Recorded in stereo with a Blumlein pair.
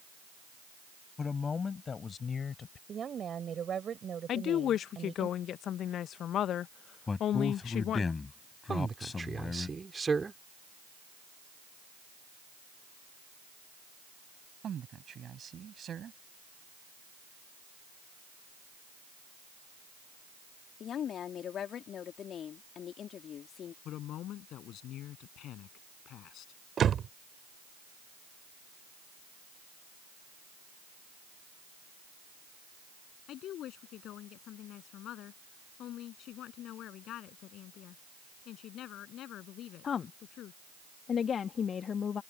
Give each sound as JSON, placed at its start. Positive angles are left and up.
{"t": 1.2, "sound": "a man speaking", "azimuth_deg": 20}
{"t": 2.9, "sound": "a woman speaking", "azimuth_deg": -20}
{"t": 4.3, "sound": "a woman speaking", "azimuth_deg": 30}
{"t": 7.1, "sound": "a man speaking", "azimuth_deg": 15}
{"t": 8.7, "sound": "a man speaking", "azimuth_deg": -10}
{"t": 14.6, "sound": "a man speaking", "azimuth_deg": -25}
{"t": 20.8, "sound": "a woman speaking", "azimuth_deg": 25}
{"t": 23.9, "sound": "a man speaking", "azimuth_deg": 35}
{"t": 26.8, "sound": "a door slam", "azimuth_deg": -25}
{"t": 33.3, "sound": "a woman speaking", "azimuth_deg": 35}
{"t": 39.8, "sound": "a woman speaking", "azimuth_deg": 25}